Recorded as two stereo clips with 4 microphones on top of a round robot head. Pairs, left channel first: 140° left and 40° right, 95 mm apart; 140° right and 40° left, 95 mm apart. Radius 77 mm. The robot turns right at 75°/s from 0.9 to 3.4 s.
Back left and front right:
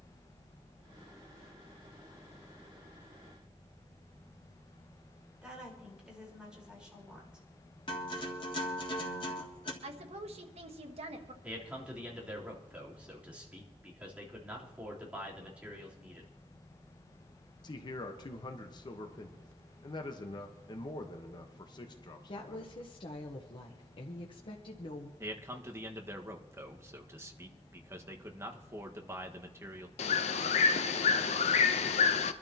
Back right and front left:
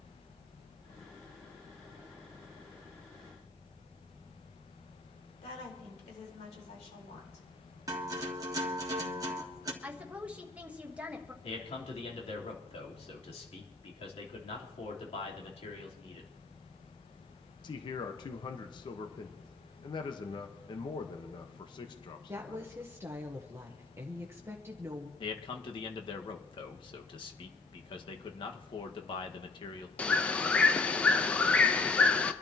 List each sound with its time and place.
5.4 s a woman speaking: 125° right, 4.5 m
7.9 s a guitar: 95° left, 1.7 m
9.8 s a woman speaking: 35° right, 1.5 m
11.4 s a man speaking: 120° right, 3.5 m
17.6 s a man speaking: straight behind, 1.2 m
22.3 s a woman speaking: 105° left, 1.1 m
25.2 s a man speaking: 105° right, 1.6 m
30.0 s a bird: 145° left, 0.7 m